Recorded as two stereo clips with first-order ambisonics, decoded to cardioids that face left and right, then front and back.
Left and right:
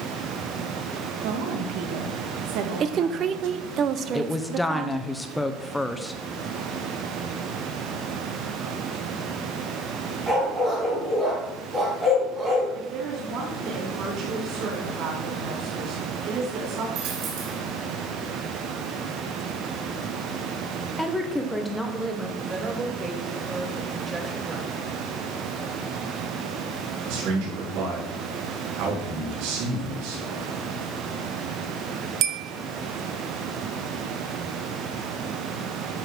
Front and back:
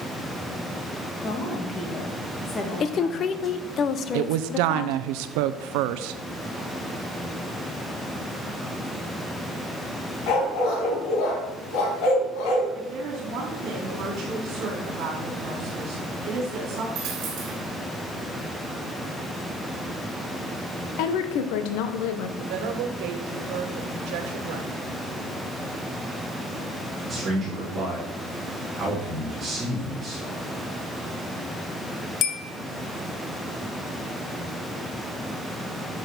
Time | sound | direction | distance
1.2 | a woman speaking | 70° right | 2 m
2.8 | a woman speaking | 45° right | 0.7 m
4.1 | a woman speaking | 175° left | 0.7 m
10.3 | a dog barking | 15° right | 4 m
12.8 | a woman speaking | 140° right | 4.5 m
16.9 | a dropped coin | 130° right | 3.5 m
21.0 | a woman speaking | straight ahead | 1.2 m
22.4 | a woman speaking | 160° right | 2 m
27.1 | a man speaking | 105° right | 4 m
32.2 | a bell | 50° right | 1.0 m